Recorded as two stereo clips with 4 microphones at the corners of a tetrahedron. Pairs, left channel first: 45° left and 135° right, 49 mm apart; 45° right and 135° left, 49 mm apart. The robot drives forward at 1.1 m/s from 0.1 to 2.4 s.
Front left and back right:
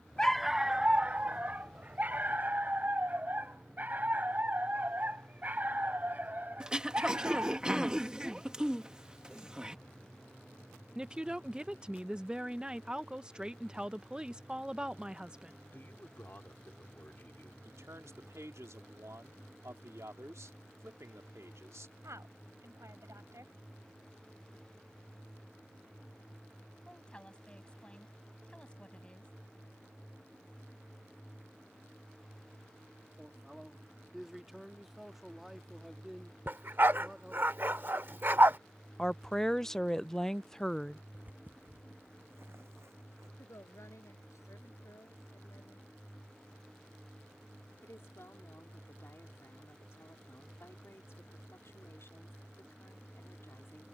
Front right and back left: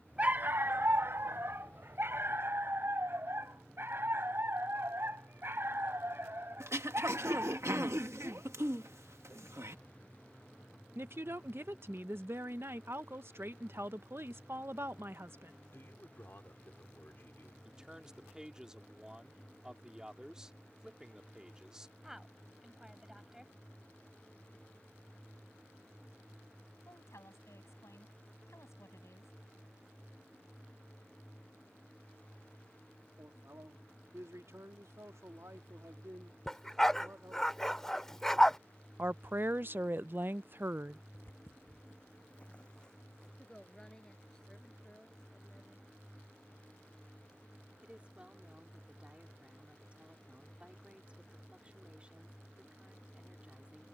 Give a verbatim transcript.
And if you don't give it to me this very night, I'll go straight and tell the police all about my husband. Do you withdraw the different words you do? He turns the pages of one, of the others, flipping the pages. How? Inquired the doctor. Don't tell us, they exclaimed. Tell us what it is. Poor fellow. His return to social life will have been... Our prayers are at length heard. To go running at servant girls eleven. It is well known that the diaphragm of a telephone vibrates with the fluctuations of the current energizing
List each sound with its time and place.
0.2 s a dog barking: 110° left; by 7.6 s 175° left
6.6 s throat clearing: 150° left
10.9 s a woman speaking: 155° left
15.7 s a man speaking: straight ahead
17.6 s a man speaking: 145° right
22.0 s a woman speaking: 140° right
26.9 s a woman speaking: 25° right
33.2 s a man speaking: 140° left
36.5 s a dog barking: 120° right
39.0 s a woman speaking: 120° left
41.1 s footsteps: 80° right; by 43.3 s 125° right
43.4 s a woman speaking: 35° left
47.8 s a woman speaking: 75° left